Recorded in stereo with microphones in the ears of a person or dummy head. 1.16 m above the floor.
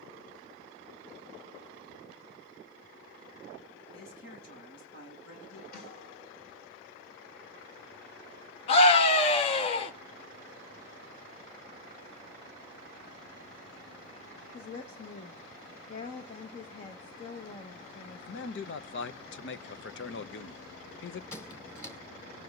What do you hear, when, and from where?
3.9 s a man speaking: 85° left, 7 m
5.7 s a snare drum: 65° left (ahead or behind), 5 m
8.7 s a scream: 35° left (ahead or behind), 1.1 m
14.5 s a woman speaking: 40° left (ahead or behind), 1.0 m
18.3 s a man speaking: 60° left (ahead or behind), 0.7 m
21.3 s a squeak: 15° left (ahead or behind), 3 m